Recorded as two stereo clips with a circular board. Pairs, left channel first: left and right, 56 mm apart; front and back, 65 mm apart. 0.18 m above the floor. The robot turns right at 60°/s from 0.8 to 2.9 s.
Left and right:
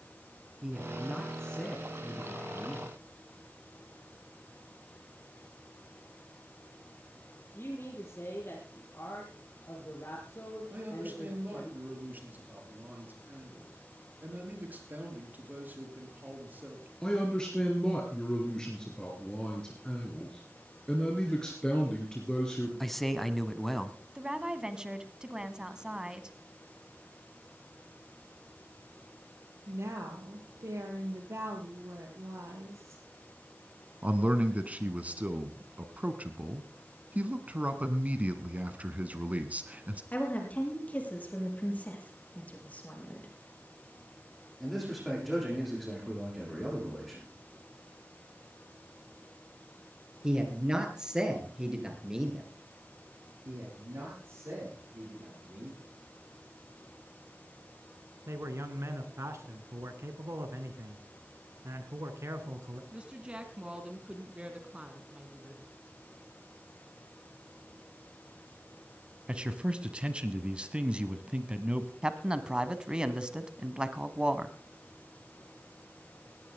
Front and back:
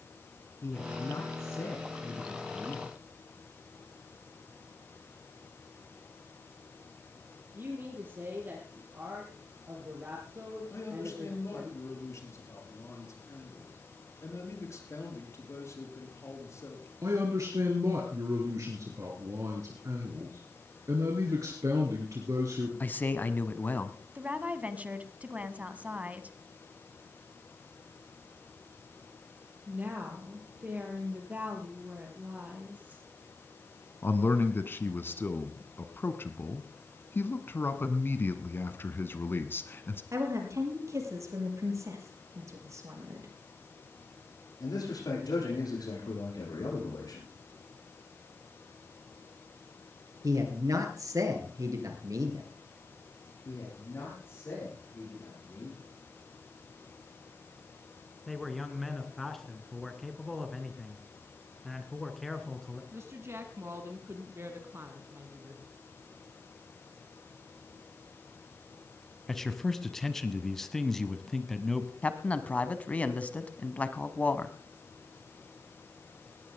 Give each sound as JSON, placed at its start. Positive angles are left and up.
{"t": 0.6, "sound": "a man speaking", "azimuth_deg": -20, "distance_m": 2.0}
{"t": 7.5, "sound": "a man speaking", "azimuth_deg": 130, "distance_m": 4.5}
{"t": 10.7, "sound": "a man speaking", "azimuth_deg": -35, "distance_m": 5.0}
{"t": 17.0, "sound": "a man speaking", "azimuth_deg": 165, "distance_m": 2.5}
{"t": 22.8, "sound": "a man speaking", "azimuth_deg": 10, "distance_m": 1.2}
{"t": 24.1, "sound": "a woman speaking", "azimuth_deg": -150, "distance_m": 1.4}
{"t": 29.7, "sound": "a woman speaking", "azimuth_deg": -115, "distance_m": 5.0}
{"t": 34.0, "sound": "a man speaking", "azimuth_deg": -35, "distance_m": 1.5}
{"t": 40.1, "sound": "a woman speaking", "azimuth_deg": 150, "distance_m": 5.0}
{"t": 44.6, "sound": "a man speaking", "azimuth_deg": 0, "distance_m": 8.5}
{"t": 50.2, "sound": "a man speaking", "azimuth_deg": -165, "distance_m": 3.0}
{"t": 53.4, "sound": "a man speaking", "azimuth_deg": -50, "distance_m": 8.5}
{"t": 58.3, "sound": "a man speaking", "azimuth_deg": -85, "distance_m": 2.0}
{"t": 62.9, "sound": "a woman speaking", "azimuth_deg": -155, "distance_m": 1.6}
{"t": 69.3, "sound": "a man speaking", "azimuth_deg": -70, "distance_m": 1.1}
{"t": 72.0, "sound": "a man speaking", "azimuth_deg": -35, "distance_m": 1.1}